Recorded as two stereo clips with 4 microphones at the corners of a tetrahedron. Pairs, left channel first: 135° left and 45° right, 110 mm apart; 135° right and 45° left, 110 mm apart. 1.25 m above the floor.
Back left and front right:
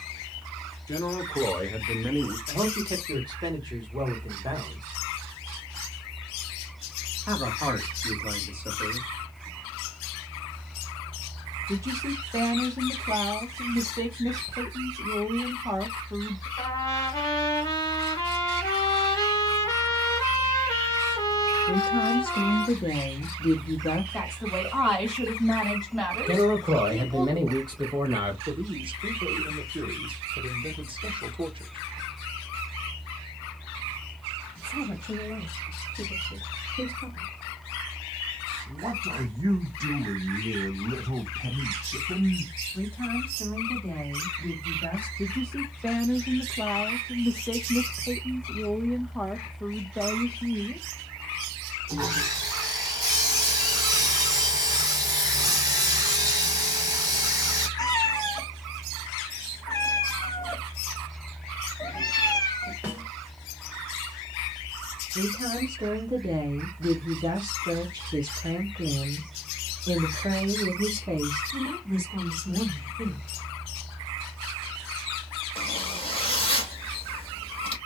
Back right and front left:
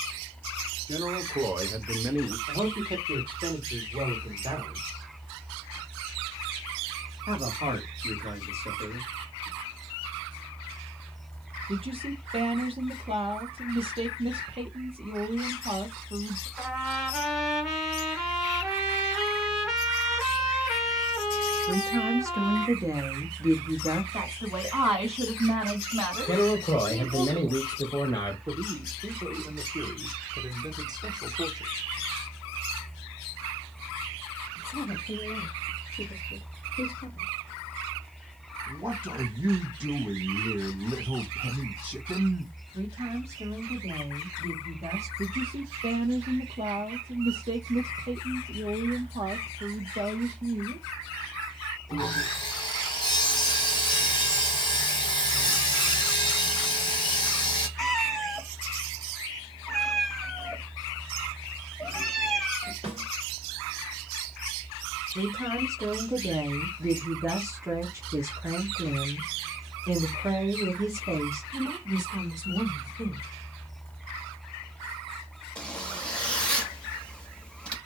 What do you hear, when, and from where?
0.9 s a man speaking: 90° left, 0.9 m; by 2.4 s 30° right, 0.6 m
2.5 s a man speaking: straight ahead, 1.2 m
7.3 s a man speaking: 30° left, 1.2 m
11.7 s a woman speaking: 15° left, 0.9 m
16.6 s a trumpet: 130° left, 1.0 m
21.7 s a woman speaking: 105° left, 0.6 m
24.1 s a woman speaking: 55° left, 1.7 m
26.3 s a man speaking: 95° right, 0.9 m
28.5 s a man speaking: 5° right, 0.8 m
34.5 s a woman speaking: 150° right, 0.7 m
38.7 s a man speaking: straight ahead, 1.5 m
42.7 s a woman speaking: 60° left, 1.5 m
45.2 s a woman speaking: 50° left, 0.6 m
51.9 s sawing: 95° right, 0.9 m
57.8 s a cat meowing: 135° left, 0.5 m
62.8 s a snare drum: 25° left, 1.4 m
65.2 s a woman speaking: 15° right, 0.7 m
71.5 s a woman speaking: 10° right, 1.6 m
75.5 s a zipper: 145° left, 0.9 m